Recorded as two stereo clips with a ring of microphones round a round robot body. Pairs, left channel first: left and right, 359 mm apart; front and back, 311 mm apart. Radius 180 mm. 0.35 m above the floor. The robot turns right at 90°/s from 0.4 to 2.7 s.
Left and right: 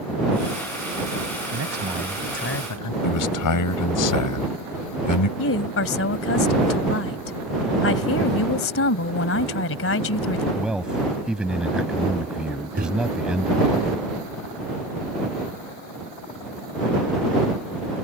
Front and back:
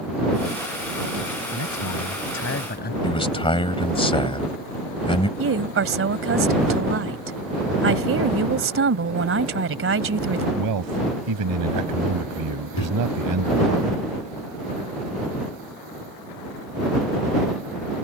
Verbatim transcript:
The next morning, tired but un- He was tired and sad. Then he- You are so accustomed to light. I fear you will stumble when I try to guide you through the- Wealth, even in an economic view, is not the end of it.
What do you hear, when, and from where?
1.5 s a man speaking: 50° right; by 2.9 s 55° left
3.0 s a man speaking: 70° left
5.4 s a woman speaking: 140° left
10.6 s a man speaking: straight behind
12.8 s a microwave: 25° right